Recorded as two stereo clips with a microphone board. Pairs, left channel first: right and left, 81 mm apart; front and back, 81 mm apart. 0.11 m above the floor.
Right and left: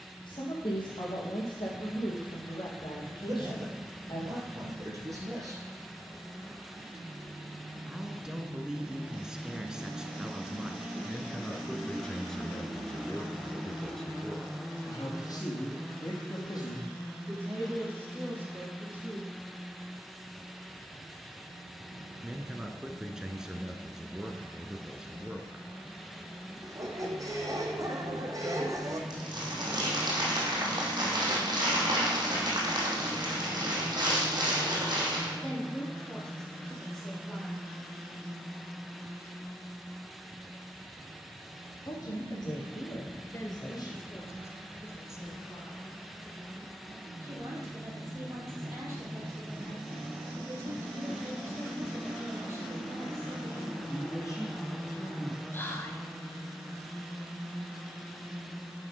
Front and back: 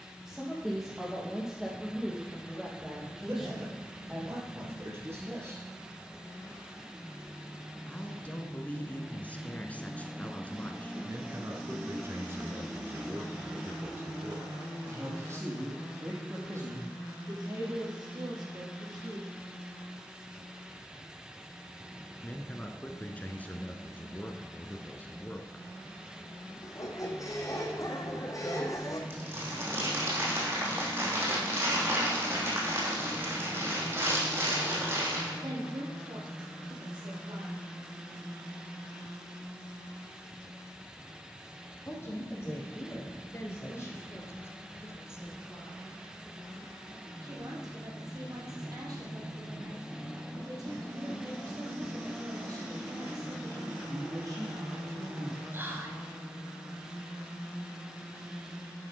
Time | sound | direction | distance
0.3 | a woman speaking | 95° right | 3.5 m
3.2 | a man speaking | 130° left | 3 m
7.9 | a man speaking | 25° left | 1.1 m
11.1 | a man speaking | 165° right | 1.4 m
14.9 | a man speaking | 130° right | 3.5 m
17.3 | a woman speaking | 155° left | 4.5 m
22.2 | a man speaking | 25° left | 1.1 m
26.6 | a squeak | 45° left | 2 m
29.1 | crumpling | 120° left | 3.5 m
35.4 | a woman speaking | 170° right | 4 m
41.9 | a woman speaking | 55° right | 4 m
43.3 | a woman speaking | 45° right | 1.9 m
47.2 | a woman speaking | 145° left | 4 m
53.9 | a woman speaking | 145° right | 3.5 m
55.5 | whispering | 135° right | 2 m